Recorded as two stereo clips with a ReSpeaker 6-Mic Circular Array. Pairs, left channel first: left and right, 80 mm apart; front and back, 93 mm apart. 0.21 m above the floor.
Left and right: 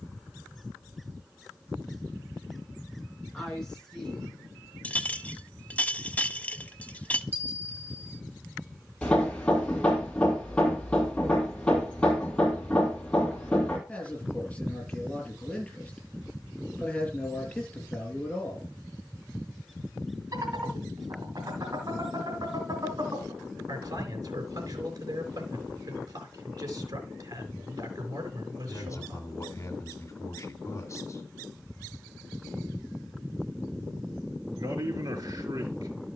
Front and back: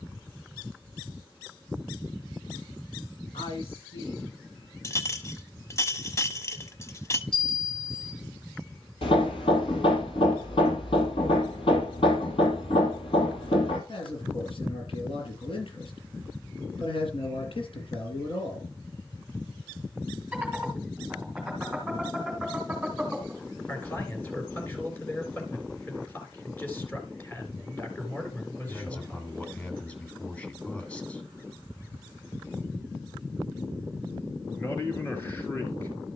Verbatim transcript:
Ice cube. Has, of course, an archaeological interest, but it has no artistic value at all. Our clients were punctual to their appointment, for the clock had just struck ten, and Doctor Mortimer was Depends showing upon what happens before she busts. Not even a shriek.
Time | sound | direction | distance
3.3 | a woman speaking | 5° left | 10 m
4.8 | a clink | 30° left | 0.7 m
7.3 | a bell | 25° right | 6.5 m
9.0 | hammering | 15° left | 3 m
13.9 | a man speaking | 15° left | 5.5 m
20.3 | laughter | 95° right | 2.5 m
23.7 | a man speaking | 70° right | 4 m
28.7 | a man speaking | 70° left | 2 m
34.5 | a man speaking | 65° right | 3.5 m